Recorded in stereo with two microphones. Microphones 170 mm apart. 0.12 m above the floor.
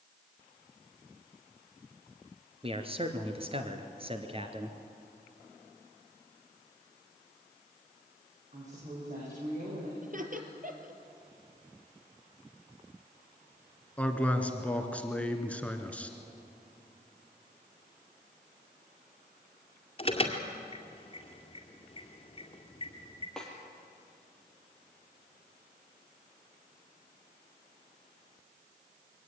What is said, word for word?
"We are certainly discovered," said the captain. Our glass box lay beside us.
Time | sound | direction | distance
2.6 | a man speaking | 35° right (ahead or behind) | 2 m
8.5 | a woman speaking | 45° right (ahead or behind) | 8 m
10.0 | laughter | 50° right (ahead or behind) | 3 m
14.0 | a man speaking | 10° left (ahead or behind) | 1.8 m
20.0 | an alarm | 35° left (ahead or behind) | 2 m
23.4 | a snare drum | 5° left (ahead or behind) | 3.5 m